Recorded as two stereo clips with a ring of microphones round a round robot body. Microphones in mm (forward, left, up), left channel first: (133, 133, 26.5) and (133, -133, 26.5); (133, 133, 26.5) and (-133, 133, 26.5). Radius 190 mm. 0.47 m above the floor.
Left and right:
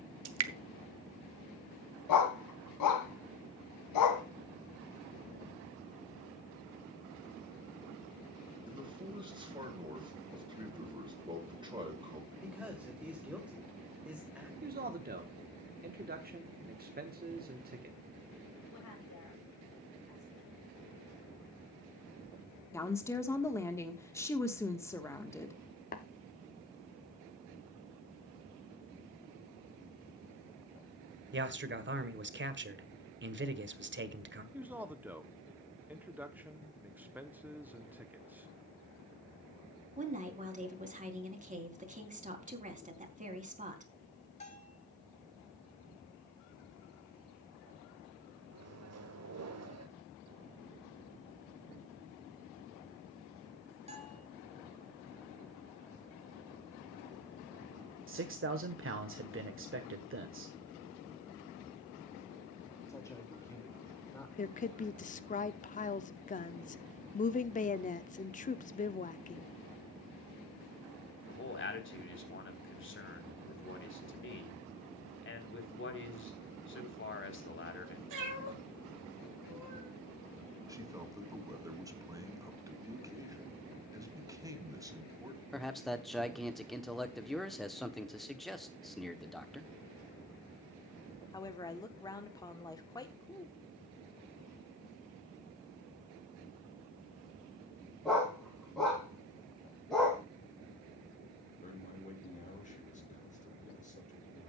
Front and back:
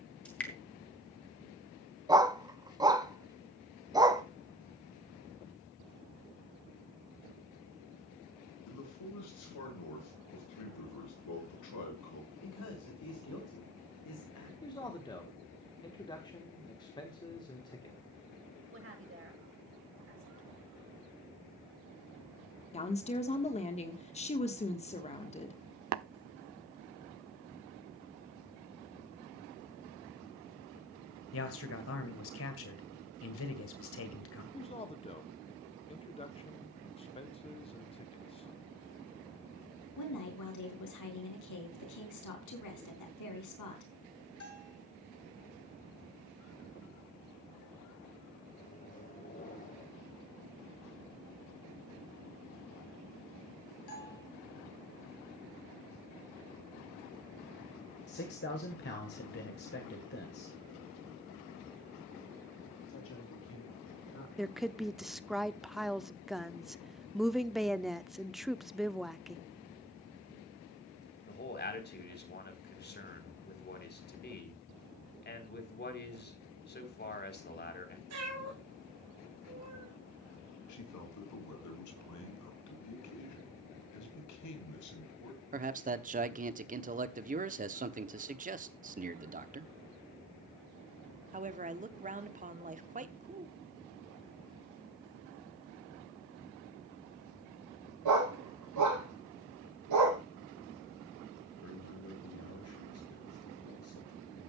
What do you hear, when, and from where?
0.2 s dripping: 85° right, 1.2 m
2.1 s a dog barking: 105° left, 1.6 m
8.7 s a man speaking: 15° right, 7 m
12.4 s a man speaking: 5° right, 2.5 m
14.6 s a man speaking: 65° right, 1.3 m
18.7 s a woman speaking: 145° left, 6.5 m
22.7 s a woman speaking: 25° left, 1.4 m
25.9 s tapping: 155° left, 0.5 m
31.3 s a man speaking: 45° right, 1.7 m
34.5 s a man speaking: 15° right, 1.0 m
40.0 s a woman speaking: 30° right, 4 m
44.4 s a bell: 25° left, 8.5 m
48.5 s a microwave: 65° right, 1.4 m
53.9 s a bell: 25° right, 4.5 m
58.1 s a man speaking: 55° right, 1.6 m
62.9 s a man speaking: 15° left, 2 m
64.4 s a woman speaking: 90° left, 0.7 m
71.3 s a man speaking: 50° left, 3.5 m
78.1 s a cat meowing: 130° right, 3 m
80.7 s a man speaking: 15° right, 3 m
85.5 s a man speaking: straight behind, 0.9 m
91.3 s a woman speaking: 155° left, 1.1 m
98.0 s a dog barking: straight behind, 5 m
101.6 s a man speaking: 30° left, 7 m